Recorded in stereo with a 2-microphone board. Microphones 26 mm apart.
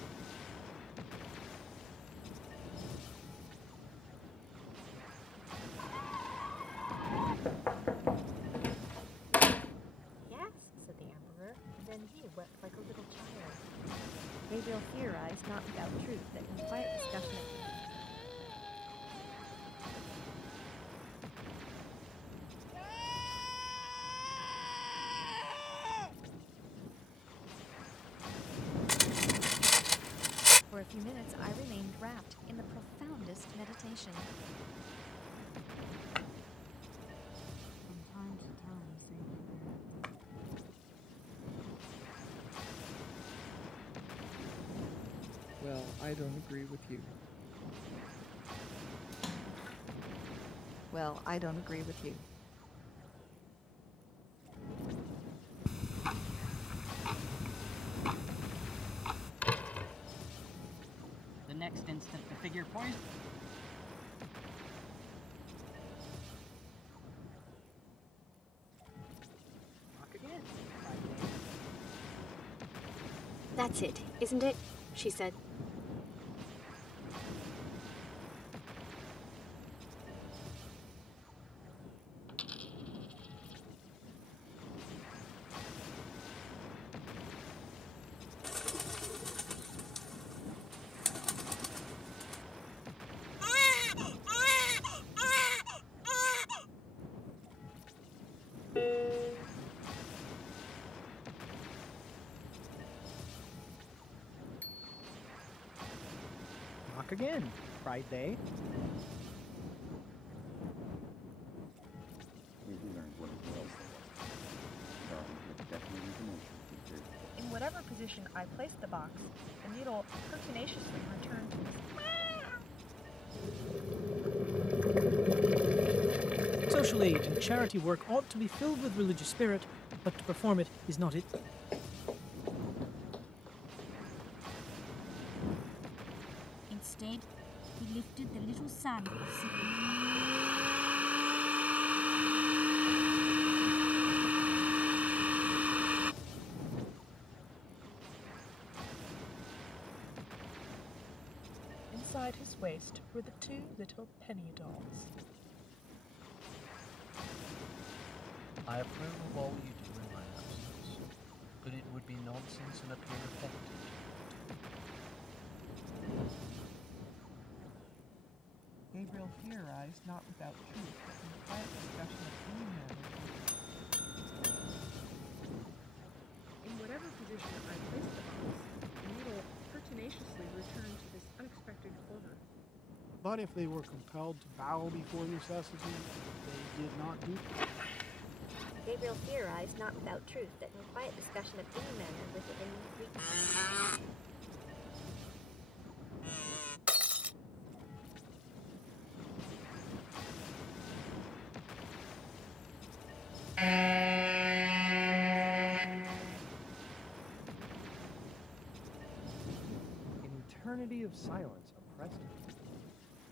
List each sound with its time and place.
5.8 s a bird: 30° left (ahead or behind)
7.5 s knocking: 90° left
10.2 s a woman speaking: 75° right (ahead or behind)
14.5 s a woman speaking: 80° right
16.6 s singing: 30° left (ahead or behind)
22.7 s a shout: 10° right (ahead or behind)
28.9 s cutlery clinking: 10° left (ahead or behind)
30.7 s a woman speaking: 5° right (ahead or behind)
36.1 s a clap: 35° left (ahead or behind)
37.9 s a woman speaking: 75° left (ahead or behind)
40.0 s a clap: 25° left (ahead or behind)
45.6 s a woman speaking: 90° left
49.1 s a splash: 10° left (ahead or behind)
50.9 s a woman speaking: 40° left (ahead or behind)
55.7 s ticking: 20° right (ahead or behind)
59.4 s a door slam: 70° left (ahead or behind)
61.5 s a man speaking: 40° right (ahead or behind)
69.9 s a man speaking: 80° right
73.6 s a woman speaking: 5° left (ahead or behind)
82.3 s a dropped coin: 45° left (ahead or behind)
88.4 s a bird: 10° left (ahead or behind)
93.4 s a baby crying: 20° left (ahead or behind)
98.8 s a piano: 85° left
104.6 s a bicycle bell: 90° left
106.9 s a man speaking: 60° left (ahead or behind)
112.7 s a man speaking: 15° left (ahead or behind)
117.4 s a woman speaking: 55° right (ahead or behind)
122.0 s a cat meowing: 65° left (ahead or behind)
123.3 s boiling: 50° right (ahead or behind)
126.7 s a man speaking: 5° right (ahead or behind)
131.3 s footsteps: 20° left (ahead or behind); by 135.1 s 65° left (ahead or behind)
136.7 s a woman speaking: 10° left (ahead or behind)
139.0 s a blender: 60° right (ahead or behind)
151.9 s a woman speaking: 55° left (ahead or behind)
158.7 s a man speaking: 20° left (ahead or behind)
168.9 s a woman speaking: 35° left (ahead or behind)
173.5 s a buzzer: 45° right (ahead or behind)
176.6 s a woman speaking: 30° right (ahead or behind)
183.2 s a man speaking: 15° right (ahead or behind)
187.5 s a squeak: 60° left (ahead or behind)
188.9 s a woman speaking: 55° right (ahead or behind)
193.2 s a squeak: 75° left (ahead or behind)
196.9 s breaking glass: 60° right (ahead or behind)
203.6 s a car horn: 40° right (ahead or behind)
210.2 s a man speaking: 10° right (ahead or behind)